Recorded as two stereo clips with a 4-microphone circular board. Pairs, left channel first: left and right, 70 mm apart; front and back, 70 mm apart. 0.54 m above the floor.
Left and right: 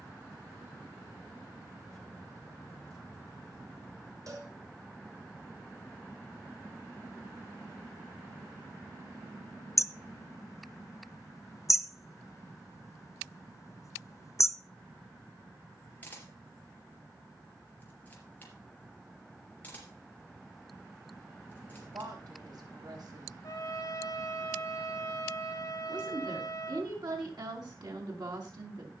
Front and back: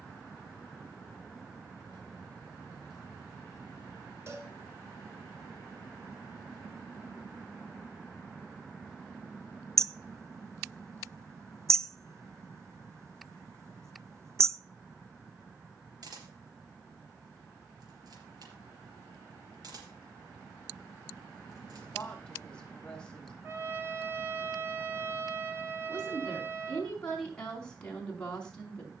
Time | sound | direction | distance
1.8 | keys jangling | 170° left | 5 m
4.3 | a cowbell | 125° right | 3 m
9.8 | hammering | 135° left | 0.5 m
16.0 | a camera shutter | 155° left | 4 m
21.7 | a woman speaking | 75° right | 3 m
23.4 | a trumpet | 130° left | 2 m
25.9 | a woman speaking | 75° right | 4.5 m